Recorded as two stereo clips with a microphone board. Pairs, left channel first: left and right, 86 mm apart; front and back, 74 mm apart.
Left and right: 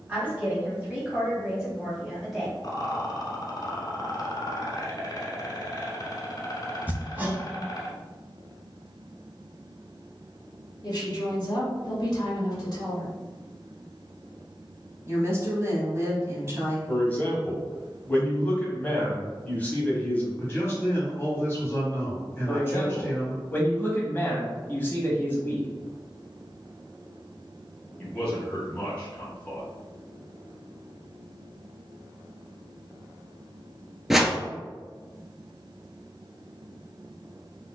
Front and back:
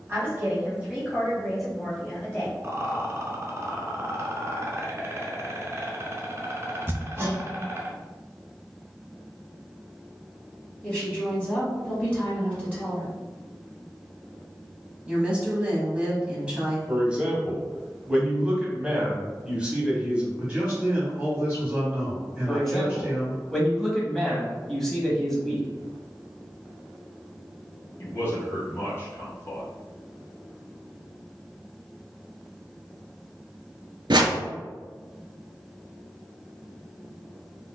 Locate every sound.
0.1 s a woman speaking: 145° right, 1.6 m; by 2.5 s 5° left, 1.4 m
2.6 s a rattle: 130° left, 0.8 m
6.9 s hammering: 150° right, 0.8 m
10.8 s a woman speaking: 65° left, 1.9 m
15.1 s a woman speaking: 115° right, 1.1 m
16.9 s a man speaking: 130° left, 1.0 m
20.4 s a man speaking: 115° left, 1.5 m
22.5 s a man speaking: 80° left, 1.0 m
28.0 s a man speaking: 25° left, 1.7 m
34.1 s a whoosh: 175° right, 0.5 m